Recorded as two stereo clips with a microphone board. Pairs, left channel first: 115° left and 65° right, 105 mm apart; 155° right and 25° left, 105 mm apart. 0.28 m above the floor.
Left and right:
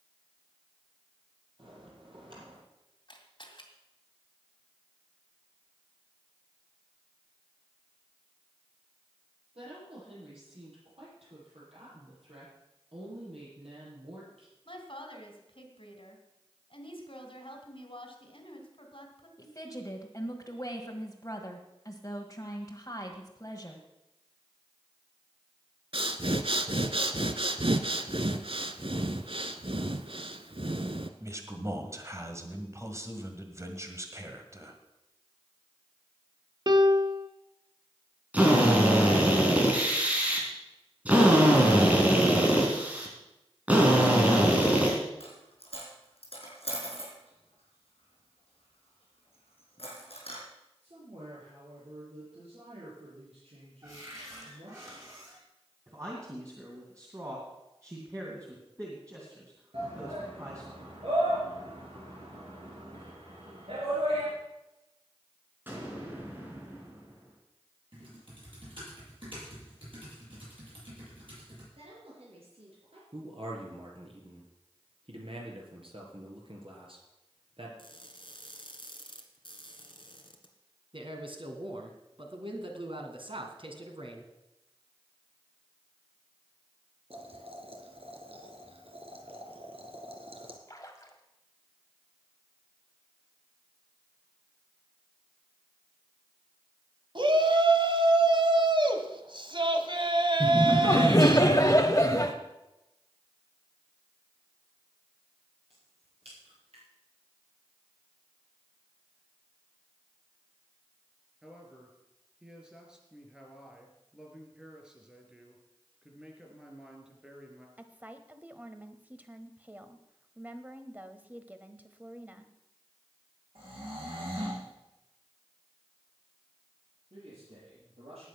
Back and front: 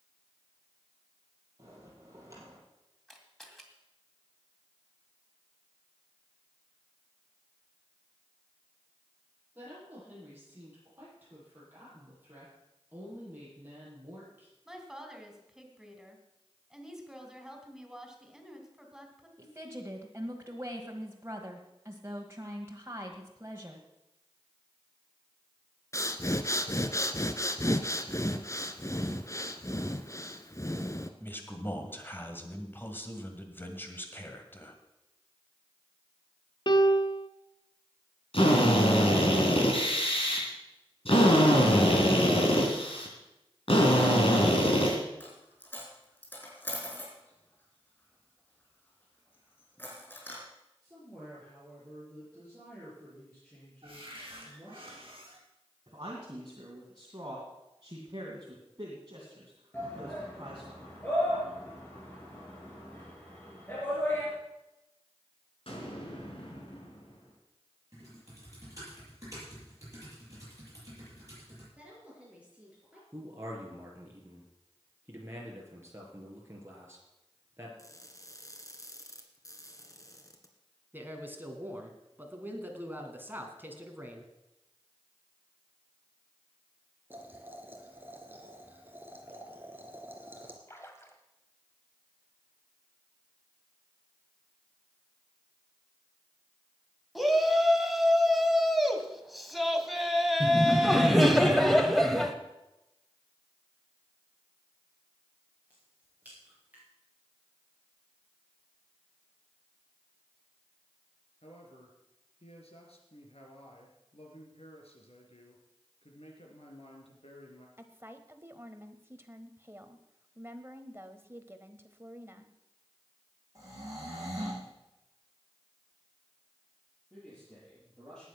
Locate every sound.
1.6 s a bell: 35° right, 5 m
3.1 s a camera shutter: 120° left, 2.5 m
9.6 s a woman speaking: 50° right, 8 m
14.7 s a woman speaking: 110° left, 2.5 m
19.4 s a woman speaking: 75° left, 1.4 m
25.9 s breathing: 95° right, 0.9 m
31.2 s a man speaking: 100° right, 1.8 m
36.7 s a piano: 115° right, 0.8 m
38.3 s a drill: 140° right, 3.5 m
45.2 s a dropped coin: 135° left, 5 m
50.8 s a man speaking: 65° right, 6.5 m
53.8 s a cupboard door: 15° right, 5.5 m
55.9 s a man speaking: 15° right, 2.5 m
59.7 s a shout: 85° right, 4.5 m
65.7 s an explosion: 140° right, 4.5 m
67.9 s typing on a keyboard: 35° right, 8.5 m
71.8 s a woman speaking: 55° right, 5.5 m
73.1 s a man speaking: 40° right, 4.5 m
77.8 s crushing: 150° left, 1.8 m
80.9 s a man speaking: 45° right, 2 m
87.1 s boiling: 45° right, 1.8 m
90.7 s a splash: 155° left, 1.6 m
97.2 s a shout: 65° right, 1.6 m
100.4 s laughter: 115° left, 1.1 m
105.7 s a crack: 50° right, 7 m
111.4 s a man speaking: 150° right, 3.5 m
117.8 s a woman speaking: 15° right, 1.1 m
123.5 s snoring: 35° right, 5.5 m
127.1 s a man speaking: 70° right, 8.5 m